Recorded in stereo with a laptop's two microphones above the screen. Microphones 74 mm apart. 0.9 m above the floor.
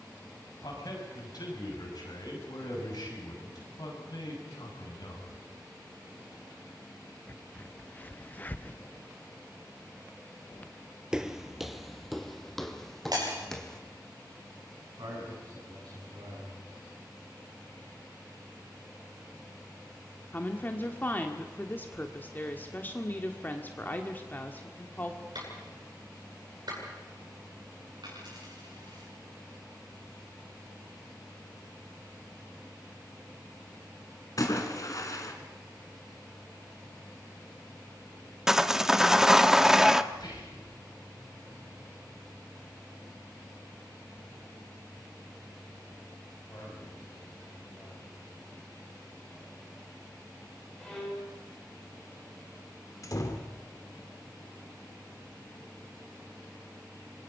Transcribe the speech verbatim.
Paquette continued her trade wherever she went, but made nothing of her. Common friends are fine, but for this purpose there is special need of friends for either spouse who can call for.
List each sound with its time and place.
0.6 s a man speaking: 65° left (ahead or behind), 6 m
7.3 s a crack: 25° left (ahead or behind), 0.5 m
11.1 s footsteps: 10° right (ahead or behind), 1.0 m; by 13.8 s 5° left (ahead or behind), 2.5 m
13.1 s breaking glass: 60° right (ahead or behind), 7 m
15.0 s a man speaking: 80° right, 10 m
20.3 s a woman speaking: 25° left (ahead or behind), 1.7 m
25.4 s a clap: 70° right (ahead or behind), 9.5 m
28.0 s a dropped coin: 80° right, 9 m
34.4 s a splash: 50° left (ahead or behind), 3 m
38.5 s sawing: 5° right (ahead or behind), 0.9 m
40.1 s whispering: 75° left (ahead or behind), 6.5 m
46.5 s a man speaking: 35° left (ahead or behind), 6 m
50.8 s a violin: 10° left (ahead or behind), 4 m
53.0 s a door slam: 50° left (ahead or behind), 1.8 m